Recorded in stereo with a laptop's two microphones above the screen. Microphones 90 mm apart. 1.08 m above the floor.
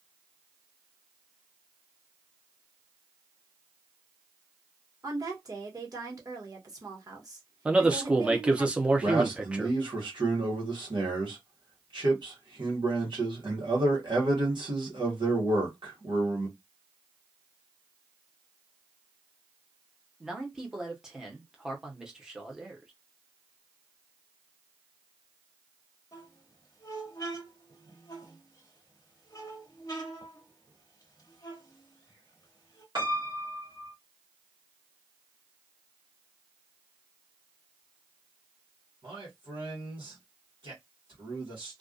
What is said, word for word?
On that day, they dined early at the small house. Another schoolmate gives us a more human picture. Grass and leaves were strewn over the snares. Chips, hewn branches, and other evidences of their work were removed. Nine people out of ten harp on Mister Shaw's errors. My friends, get through the story.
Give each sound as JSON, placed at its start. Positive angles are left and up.
{"t": 5.0, "sound": "a woman speaking", "side_deg": -45, "distance_m": 1.2}
{"t": 7.7, "sound": "a man speaking", "side_deg": -10, "distance_m": 0.5}
{"t": 9.0, "sound": "a man speaking", "side_deg": -55, "distance_m": 1.3}
{"t": 20.2, "sound": "a man speaking", "side_deg": -5, "distance_m": 0.8}
{"t": 26.1, "sound": "a squeak", "side_deg": 40, "distance_m": 1.0}
{"t": 33.0, "sound": "a piano", "side_deg": -50, "distance_m": 0.9}
{"t": 39.0, "sound": "a man speaking", "side_deg": -60, "distance_m": 1.3}